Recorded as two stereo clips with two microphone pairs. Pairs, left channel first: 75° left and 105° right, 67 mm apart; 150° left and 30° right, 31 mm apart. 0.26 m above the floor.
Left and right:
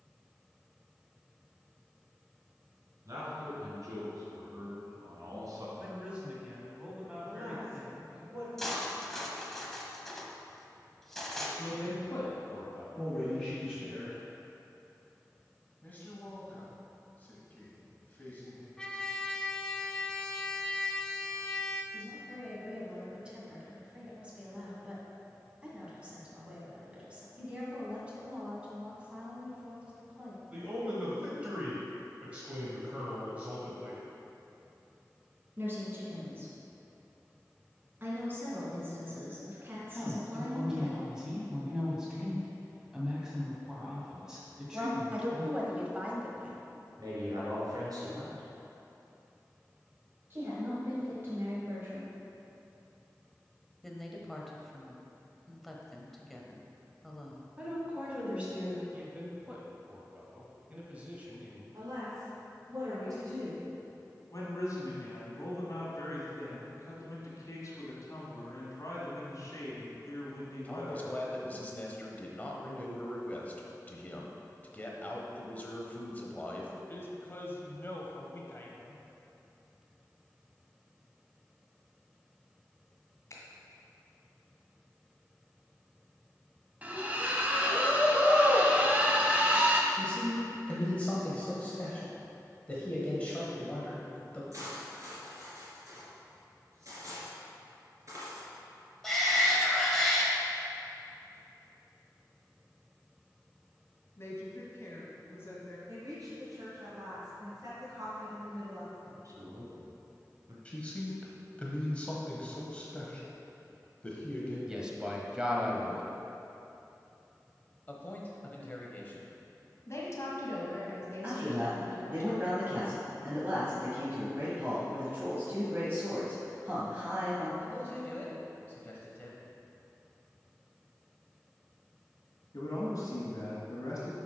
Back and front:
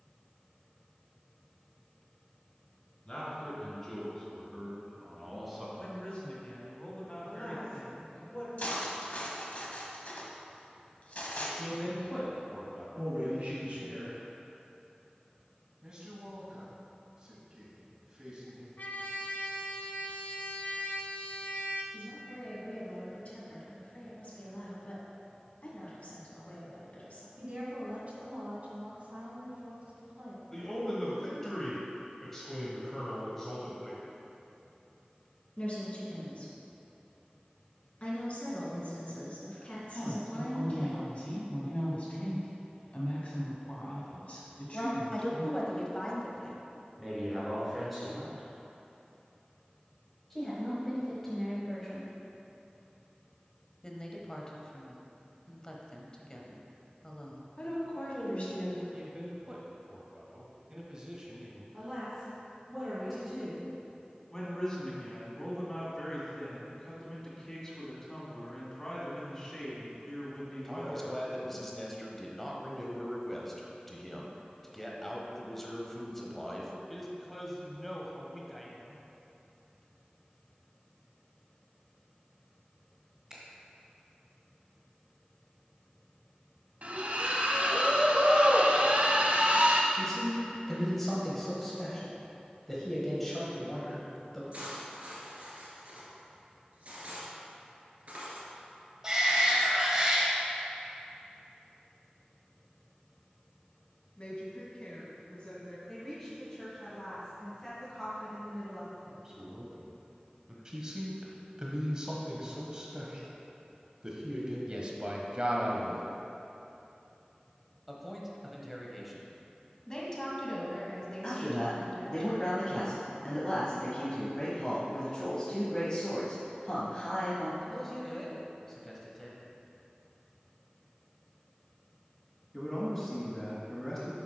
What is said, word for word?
Laughter and jokes were heard on all When sides. risen again, rolled about very Alas, thin, what It had quit for a while. Oh, really? She was scared. mister Walcott, said Kitty, facing him. He's not very agreeable or good-tempered. I'm afraid it must be allowed, but I'd not have sent him away without a bit of He something. therefore left the lodge and walked silently forth to the play. The omen of victory! Exclaimed the colonel exultantly. Nursing chickens. I know several instances of cats Talent supplying informed by tail. Halsey, Morganell restrained a maxim of Poirot's. The Well, true I don't know whether you'd find the way. Maybe you have all the friends you want. She had not been fit to marry Bertram. Then they departed from it and left them together, alone. I don't quite understand. He had been put, poor fellow, in a position in Alas, what are we to do? When risen again, roll them out very thin, cut them into cakes with a tumbler, and dry them in the shade of the clear windy Tom was meadow. glad that Missus Nestor did not renew her request to him to get out the reserve food supplies. It is because you know how weak I am. He seemed to mean something so special that he again sharply wondered, but Major Fitzcarrard was at their They reached the church at last and set the coffin in the middle of it. Absolutely. But he seemed to mean something so special that he again. Yes, by God, I would. A point of interrogation. They talked it over as they After stood that, behind they went round the castle, and at last they came to a great hall where the Troll's two great swords hung high upon. Suppose we do it, suggested Sid. It would almost seem that the rest of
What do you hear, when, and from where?
3.0 s a man speaking: 145° right, 2.5 m; by 5.7 s 105° right, 2.0 m
5.8 s a man speaking: 175° right, 1.9 m
7.2 s a woman speaking: 155° right, 2.5 m
8.6 s cutlery clinking: 155° left, 1.1 m
11.6 s a man speaking: 85° left, 1.6 m
12.9 s a man speaking: 15° right, 2 m
15.8 s a man speaking: 20° left, 1.5 m
18.8 s a trumpet: 145° left, 0.7 m
21.9 s a woman speaking: straight behind, 2 m
27.4 s a woman speaking: 40° right, 2 m
30.5 s a man speaking: 145° right, 1.5 m
35.6 s a woman speaking: 165° right, 2 m
39.9 s a woman speaking: 175° left, 2 m
44.7 s a woman speaking: 165° right, 1.2 m
47.0 s a man speaking: 115° right, 2.5 m
50.3 s a woman speaking: 120° right, 1.3 m
53.8 s a woman speaking: 155° left, 0.9 m
57.6 s a woman speaking: 175° right, 2 m
58.9 s a man speaking: 60° right, 1.0 m
61.7 s a woman speaking: 105° right, 1.7 m
64.3 s a man speaking: 90° left, 2.0 m
70.6 s a man speaking: 85° left, 1.0 m
76.9 s a man speaking: 70° left, 1.0 m
83.3 s a finger snap: 45° left, 1.8 m
86.8 s a splash: 45° right, 0.9 m
89.9 s a man speaking: 80° left, 1.5 m
94.5 s cutlery clinking: 70° right, 2.5 m
99.0 s a shout: straight ahead, 1.0 m
104.2 s a woman speaking: 110° left, 1.8 m
105.9 s a woman speaking: 125° right, 1.8 m
109.1 s a man speaking: 100° right, 1.9 m
110.7 s a man speaking: 15° left, 1.1 m
114.7 s a man speaking: 40° right, 1.0 m
117.9 s a man speaking: 55° left, 1.1 m
119.9 s a woman speaking: 95° left, 1.7 m
121.2 s a man speaking: 155° right, 1.2 m
127.6 s a man speaking: 95° left, 1.0 m
132.5 s a man speaking: 85° left, 1.5 m